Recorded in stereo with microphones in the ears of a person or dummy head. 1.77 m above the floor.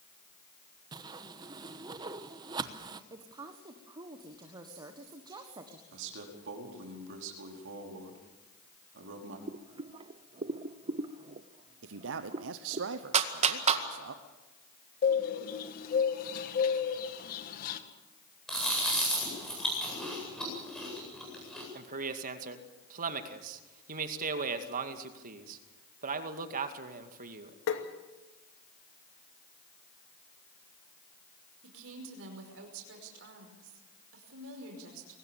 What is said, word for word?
It's positive cruelty to her, sir, to suggest such a thing. I stepped boldly and briskly forward. I rubbed my... If you doubt it, ask Stryver. And Piraeus answered, Telemachus, you may stay away as long as you please, but I will look after him for you. He came to them with outstretched arms, a familiar gesture.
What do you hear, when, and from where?
0.9 s a whoosh: 25° right (ahead or behind), 0.9 m
3.1 s a woman speaking: 20° right (ahead or behind), 1.4 m
5.9 s a man speaking: 80° right, 4.5 m
9.5 s boiling: 30° right (ahead or behind), 0.7 m
11.8 s a man speaking: 85° right, 0.9 m
13.1 s a clap: 40° right (ahead or behind), 1.7 m
15.0 s a bird: 50° left (ahead or behind), 2.0 m
18.5 s chewing: 5° left (ahead or behind), 8.5 m
21.8 s a man speaking: 50° right (ahead or behind), 2 m
27.7 s tapping: 75° left (ahead or behind), 2.5 m
31.6 s a woman speaking: 85° right, 5 m